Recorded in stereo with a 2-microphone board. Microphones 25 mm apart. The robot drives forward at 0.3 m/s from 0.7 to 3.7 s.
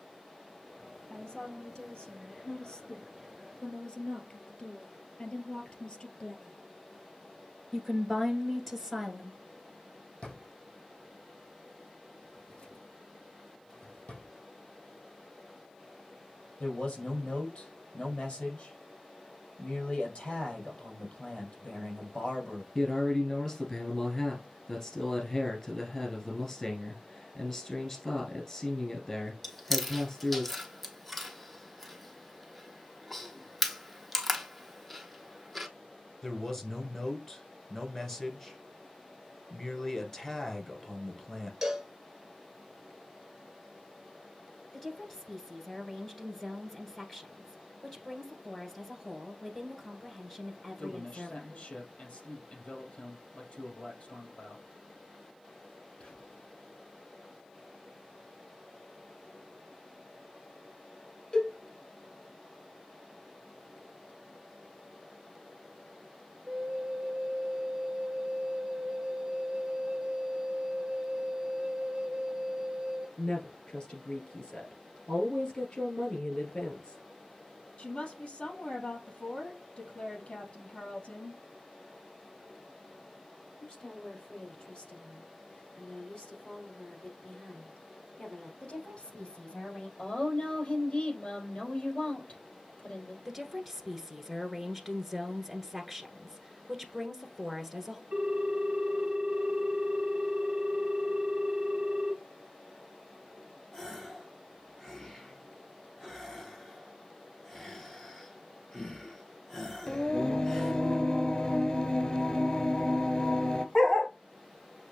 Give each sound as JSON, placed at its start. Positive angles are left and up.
{"t": 1.1, "sound": "a woman speaking", "side_deg": 30, "distance_m": 2.5}
{"t": 7.7, "sound": "a woman speaking", "side_deg": 10, "distance_m": 1.6}
{"t": 10.2, "sound": "a drawer", "side_deg": 70, "distance_m": 2.5}
{"t": 16.6, "sound": "a man speaking", "side_deg": 65, "distance_m": 4.0}
{"t": 22.8, "sound": "a man speaking", "side_deg": 30, "distance_m": 1.2}
{"t": 29.4, "sound": "chewing", "side_deg": 10, "distance_m": 0.9}
{"t": 36.2, "sound": "a man speaking", "side_deg": 25, "distance_m": 1.5}
{"t": 41.6, "sound": "a cowbell", "side_deg": -10, "distance_m": 2.0}
{"t": 44.7, "sound": "a woman speaking", "side_deg": 20, "distance_m": 1.6}
{"t": 50.8, "sound": "a man speaking", "side_deg": 65, "distance_m": 2.5}
{"t": 56.0, "sound": "whispering", "side_deg": 55, "distance_m": 3.0}
{"t": 61.3, "sound": "a cowbell", "side_deg": 40, "distance_m": 1.3}
{"t": 66.5, "sound": "a flute", "side_deg": -30, "distance_m": 0.7}
{"t": 73.2, "sound": "a woman speaking", "side_deg": 40, "distance_m": 2.5}
{"t": 77.8, "sound": "a woman speaking", "side_deg": 60, "distance_m": 3.5}
{"t": 83.6, "sound": "a woman speaking", "side_deg": 55, "distance_m": 2.5}
{"t": 88.6, "sound": "a woman speaking", "side_deg": 70, "distance_m": 4.5}
{"t": 90.0, "sound": "a woman speaking", "side_deg": 60, "distance_m": 2.5}
{"t": 93.2, "sound": "a woman speaking", "side_deg": 5, "distance_m": 1.2}
{"t": 98.1, "sound": "a ringtone", "side_deg": -35, "distance_m": 1.6}
{"t": 103.7, "sound": "a gasp", "side_deg": 25, "distance_m": 1.3}
{"t": 109.9, "sound": "singing", "side_deg": 40, "distance_m": 0.6}
{"t": 113.8, "sound": "a dog barking", "side_deg": 25, "distance_m": 0.7}